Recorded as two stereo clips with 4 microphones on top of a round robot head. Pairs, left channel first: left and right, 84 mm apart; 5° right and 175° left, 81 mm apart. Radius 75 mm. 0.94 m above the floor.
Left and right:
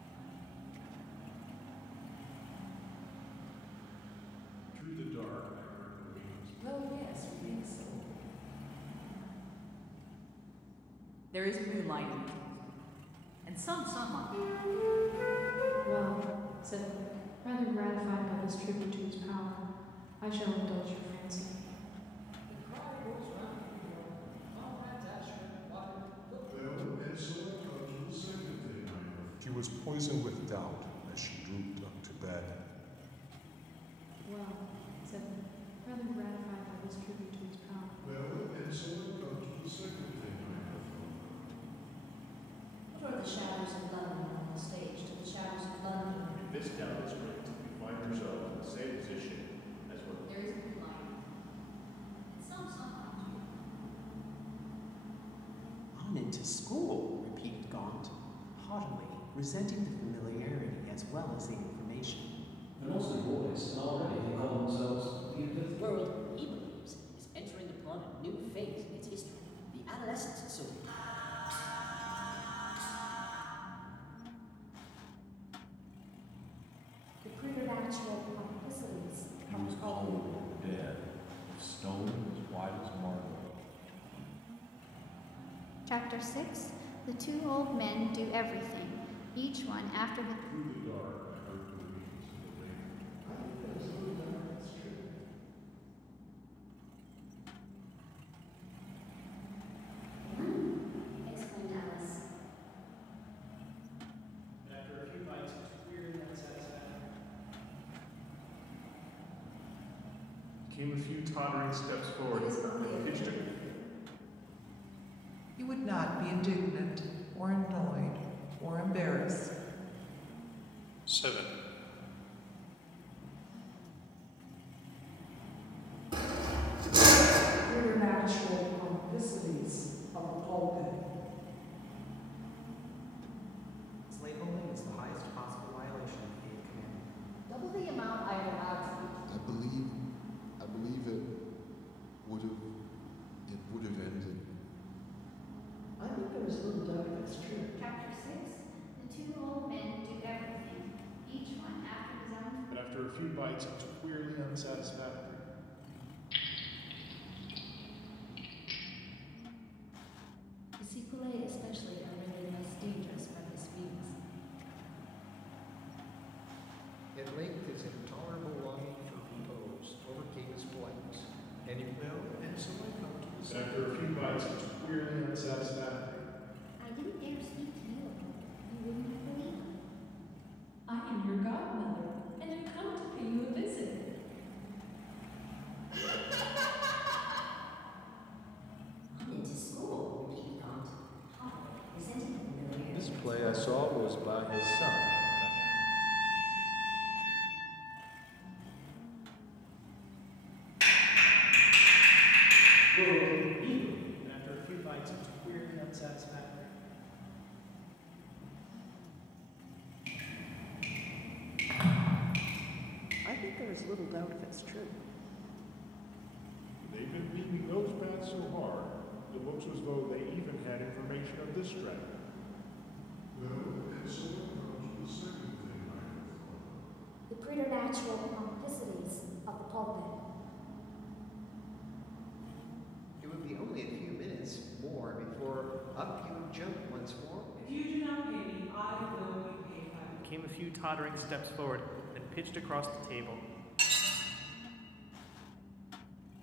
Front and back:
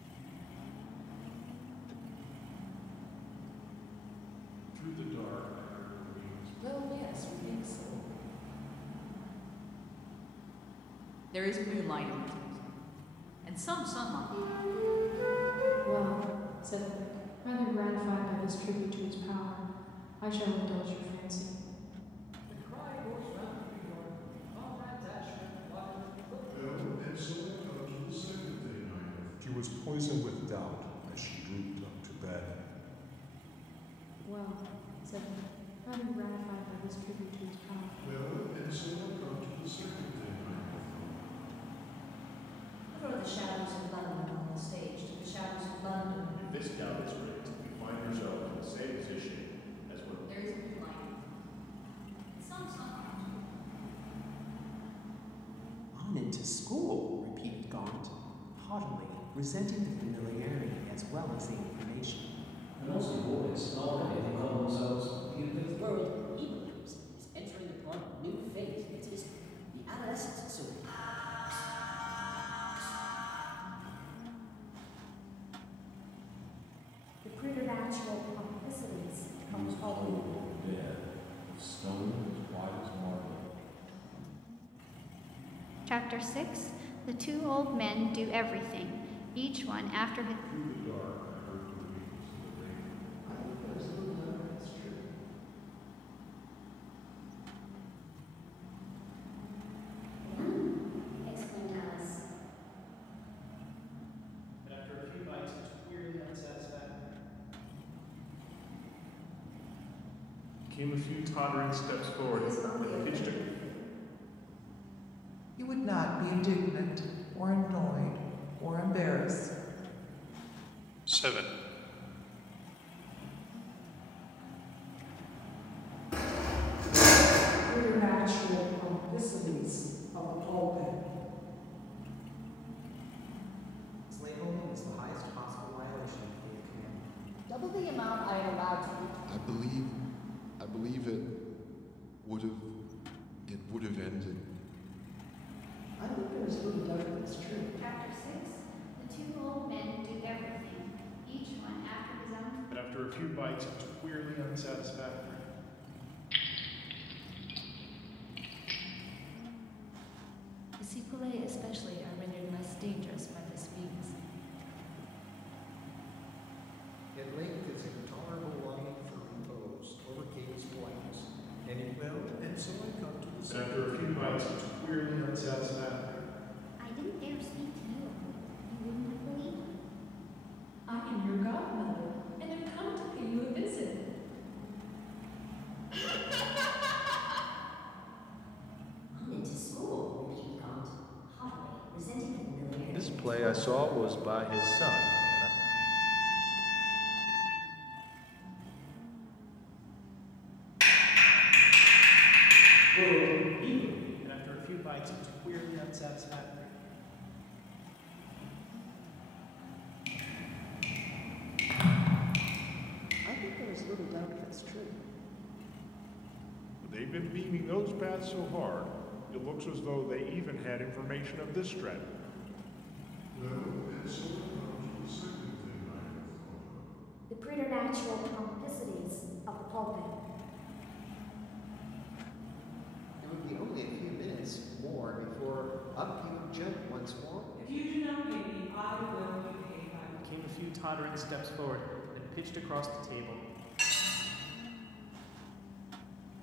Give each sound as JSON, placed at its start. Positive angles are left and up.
{"t": 4.8, "sound": "a man speaking", "azimuth_deg": 20, "distance_m": 1.0}
{"t": 6.6, "sound": "a woman speaking", "azimuth_deg": 30, "distance_m": 1.6}
{"t": 11.3, "sound": "a woman speaking", "azimuth_deg": -100, "distance_m": 0.6}
{"t": 14.3, "sound": "a flute", "azimuth_deg": 155, "distance_m": 1.0}
{"t": 15.8, "sound": "a woman speaking", "azimuth_deg": -10, "distance_m": 1.5}
{"t": 22.5, "sound": "a man speaking", "azimuth_deg": -80, "distance_m": 1.2}
{"t": 26.5, "sound": "a man speaking", "azimuth_deg": -30, "distance_m": 2.5}
{"t": 29.4, "sound": "a man speaking", "azimuth_deg": -130, "distance_m": 0.7}
{"t": 34.3, "sound": "a woman speaking", "azimuth_deg": -10, "distance_m": 0.7}
{"t": 38.0, "sound": "a man speaking", "azimuth_deg": -15, "distance_m": 2.5}
{"t": 42.9, "sound": "a woman speaking", "azimuth_deg": -70, "distance_m": 1.9}
{"t": 46.4, "sound": "a man speaking", "azimuth_deg": 10, "distance_m": 1.6}
{"t": 50.3, "sound": "a woman speaking", "azimuth_deg": -60, "distance_m": 2.5}
{"t": 55.9, "sound": "a woman speaking", "azimuth_deg": 130, "distance_m": 0.8}
{"t": 62.8, "sound": "a man speaking", "azimuth_deg": -65, "distance_m": 2.5}
{"t": 65.8, "sound": "a man speaking", "azimuth_deg": 125, "distance_m": 1.1}
{"t": 70.8, "sound": "singing", "azimuth_deg": -95, "distance_m": 1.3}
{"t": 77.2, "sound": "a woman speaking", "azimuth_deg": -65, "distance_m": 1.0}
{"t": 79.5, "sound": "a man speaking", "azimuth_deg": -170, "distance_m": 0.8}
{"t": 85.9, "sound": "a woman speaking", "azimuth_deg": 100, "distance_m": 0.6}
{"t": 90.5, "sound": "a man speaking", "azimuth_deg": -55, "distance_m": 0.7}
{"t": 93.2, "sound": "a woman speaking", "azimuth_deg": 25, "distance_m": 2.5}
{"t": 100.2, "sound": "a woman speaking", "azimuth_deg": -20, "distance_m": 2.5}
{"t": 104.7, "sound": "a man speaking", "azimuth_deg": -5, "distance_m": 2.5}
{"t": 110.6, "sound": "a man speaking", "azimuth_deg": -45, "distance_m": 0.9}
{"t": 112.3, "sound": "a woman speaking", "azimuth_deg": -70, "distance_m": 1.7}
{"t": 115.6, "sound": "a woman speaking", "azimuth_deg": 5, "distance_m": 1.0}
{"t": 121.1, "sound": "a man speaking", "azimuth_deg": 95, "distance_m": 0.5}
{"t": 126.1, "sound": "sawing", "azimuth_deg": -80, "distance_m": 0.9}
{"t": 127.5, "sound": "a woman speaking", "azimuth_deg": -10, "distance_m": 2.5}
{"t": 134.1, "sound": "a man speaking", "azimuth_deg": 145, "distance_m": 1.3}
{"t": 137.5, "sound": "a woman speaking", "azimuth_deg": 20, "distance_m": 0.6}
{"t": 139.3, "sound": "a man speaking", "azimuth_deg": 95, "distance_m": 0.7}
{"t": 146.0, "sound": "a woman speaking", "azimuth_deg": 45, "distance_m": 2.5}
{"t": 147.8, "sound": "a woman speaking", "azimuth_deg": -10, "distance_m": 2.5}
{"t": 152.7, "sound": "a man speaking", "azimuth_deg": -80, "distance_m": 0.7}
{"t": 156.3, "sound": "keys jangling", "azimuth_deg": 70, "distance_m": 0.8}
{"t": 160.8, "sound": "a woman speaking", "azimuth_deg": 90, "distance_m": 1.1}
{"t": 167.2, "sound": "a man speaking", "azimuth_deg": -145, "distance_m": 0.9}
{"t": 172.0, "sound": "a man speaking", "azimuth_deg": 25, "distance_m": 1.0}
{"t": 173.5, "sound": "a man speaking", "azimuth_deg": 60, "distance_m": 3.0}
{"t": 176.8, "sound": "a woman speaking", "azimuth_deg": 85, "distance_m": 0.8}
{"t": 180.9, "sound": "a woman speaking", "azimuth_deg": 55, "distance_m": 2.5}
{"t": 185.9, "sound": "laughter", "azimuth_deg": -90, "distance_m": 0.9}
{"t": 189.1, "sound": "a woman speaking", "azimuth_deg": -60, "distance_m": 2.5}
{"t": 192.9, "sound": "a man speaking", "azimuth_deg": 95, "distance_m": 0.6}
{"t": 194.5, "sound": "a trumpet", "azimuth_deg": -30, "distance_m": 0.6}
{"t": 200.8, "sound": "a clap", "azimuth_deg": 35, "distance_m": 2.5}
{"t": 202.9, "sound": "a man speaking", "azimuth_deg": 35, "distance_m": 2.0}
{"t": 204.2, "sound": "a man speaking", "azimuth_deg": 45, "distance_m": 1.2}
{"t": 210.1, "sound": "dripping", "azimuth_deg": -15, "distance_m": 0.8}
{"t": 213.2, "sound": "a woman speaking", "azimuth_deg": -140, "distance_m": 0.5}
{"t": 216.8, "sound": "a man speaking", "azimuth_deg": 75, "distance_m": 0.7}
{"t": 223.3, "sound": "a man speaking", "azimuth_deg": -70, "distance_m": 3.0}
{"t": 227.3, "sound": "a woman speaking", "azimuth_deg": -80, "distance_m": 1.1}
{"t": 233.2, "sound": "a man speaking", "azimuth_deg": -10, "distance_m": 1.0}
{"t": 237.6, "sound": "a woman speaking", "azimuth_deg": -10, "distance_m": 2.0}
{"t": 240.2, "sound": "a man speaking", "azimuth_deg": -155, "distance_m": 0.6}
{"t": 243.8, "sound": "dishes clattering", "azimuth_deg": -100, "distance_m": 0.5}